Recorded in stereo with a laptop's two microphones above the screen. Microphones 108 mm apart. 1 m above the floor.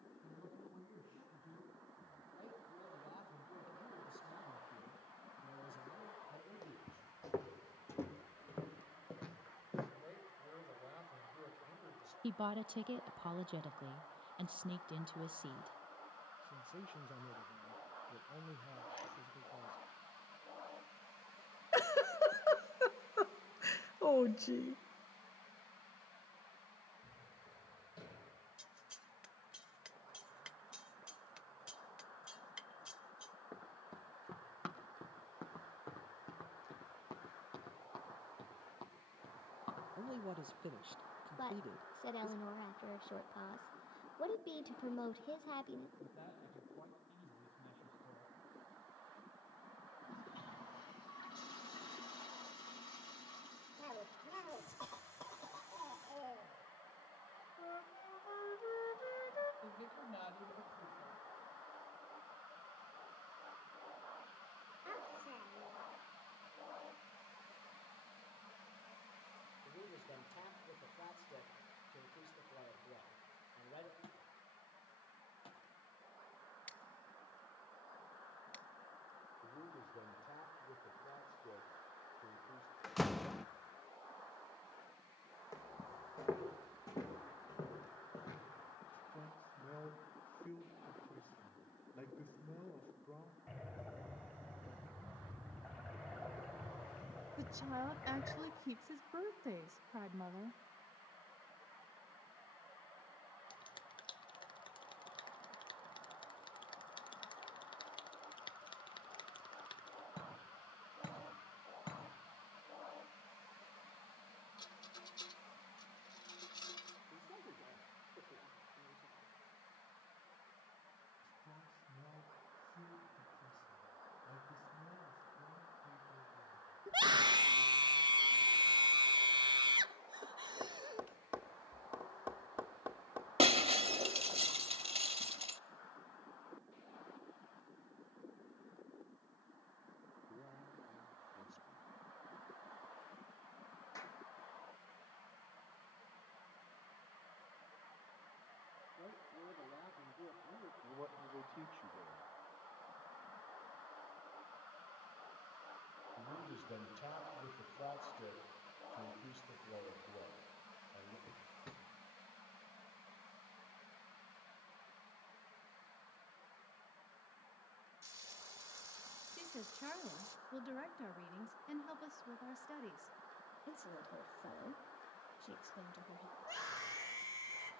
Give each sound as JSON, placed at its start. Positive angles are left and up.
{"t": 0.2, "sound": "a man speaking", "side_deg": 55, "distance_m": 8.0}
{"t": 2.3, "sound": "a man speaking", "side_deg": 60, "distance_m": 9.5}
{"t": 6.6, "sound": "footsteps", "side_deg": 40, "distance_m": 2.5}
{"t": 10.0, "sound": "a man speaking", "side_deg": 0, "distance_m": 3.0}
{"t": 12.2, "sound": "a woman speaking", "side_deg": -55, "distance_m": 0.5}
{"t": 16.4, "sound": "a man speaking", "side_deg": -10, "distance_m": 0.6}
{"t": 18.8, "sound": "a zipper", "side_deg": 55, "distance_m": 8.5}
{"t": 21.7, "sound": "a giggle", "side_deg": 30, "distance_m": 0.5}
{"t": 27.0, "sound": "a cupboard door", "side_deg": 40, "distance_m": 10.0}
{"t": 28.6, "sound": "scissors", "side_deg": -10, "distance_m": 1.2}
{"t": 33.5, "sound": "running footsteps", "side_deg": -5, "distance_m": 4.0}
{"t": 40.0, "sound": "a man speaking", "side_deg": -55, "distance_m": 0.7}
{"t": 41.4, "sound": "a woman speaking", "side_deg": 50, "distance_m": 1.2}
{"t": 46.0, "sound": "a man speaking", "side_deg": 65, "distance_m": 7.0}
{"t": 50.0, "sound": "a toilet flushing", "side_deg": 50, "distance_m": 9.0}
{"t": 53.8, "sound": "a cough", "side_deg": 25, "distance_m": 5.5}
{"t": 57.6, "sound": "a flute", "side_deg": 45, "distance_m": 1.1}
{"t": 59.6, "sound": "a woman speaking", "side_deg": 70, "distance_m": 6.0}
{"t": 64.8, "sound": "a child speaking", "side_deg": -15, "distance_m": 2.5}
{"t": 69.7, "sound": "a man speaking", "side_deg": 65, "distance_m": 3.5}
{"t": 74.0, "sound": "a thud", "side_deg": 60, "distance_m": 6.5}
{"t": 76.7, "sound": "scissors", "side_deg": 15, "distance_m": 0.9}
{"t": 79.4, "sound": "a man speaking", "side_deg": 55, "distance_m": 3.5}
{"t": 82.8, "sound": "a door slam", "side_deg": 0, "distance_m": 0.6}
{"t": 85.5, "sound": "footsteps", "side_deg": 30, "distance_m": 3.5}
{"t": 88.9, "sound": "a man speaking", "side_deg": 15, "distance_m": 1.9}
{"t": 93.5, "sound": "breathing", "side_deg": 10, "distance_m": 5.0}
{"t": 97.4, "sound": "a woman speaking", "side_deg": -30, "distance_m": 1.1}
{"t": 103.5, "sound": "a finger snap", "side_deg": 55, "distance_m": 0.9}
{"t": 110.2, "sound": "hammering", "side_deg": 45, "distance_m": 4.5}
{"t": 114.6, "sound": "a rattle", "side_deg": 45, "distance_m": 0.7}
{"t": 117.1, "sound": "a woman speaking", "side_deg": -20, "distance_m": 3.0}
{"t": 121.2, "sound": "a man speaking", "side_deg": 55, "distance_m": 5.5}
{"t": 126.9, "sound": "a scream", "side_deg": -45, "distance_m": 1.0}
{"t": 130.6, "sound": "tapping", "side_deg": -20, "distance_m": 1.6}
{"t": 133.4, "sound": "breaking glass", "side_deg": -75, "distance_m": 1.2}
{"t": 140.3, "sound": "a man speaking", "side_deg": 0, "distance_m": 1.9}
{"t": 143.9, "sound": "a clap", "side_deg": 35, "distance_m": 1.4}
{"t": 149.0, "sound": "a man speaking", "side_deg": 50, "distance_m": 2.0}
{"t": 150.8, "sound": "a man speaking", "side_deg": -10, "distance_m": 2.5}
{"t": 156.2, "sound": "a man speaking", "side_deg": 85, "distance_m": 5.0}
{"t": 161.3, "sound": "a drawer", "side_deg": 10, "distance_m": 1.9}
{"t": 168.0, "sound": "frying", "side_deg": -25, "distance_m": 3.5}
{"t": 169.4, "sound": "a woman speaking", "side_deg": 0, "distance_m": 1.2}
{"t": 173.7, "sound": "a woman speaking", "side_deg": 70, "distance_m": 2.0}
{"t": 176.4, "sound": "a scream", "side_deg": 35, "distance_m": 5.5}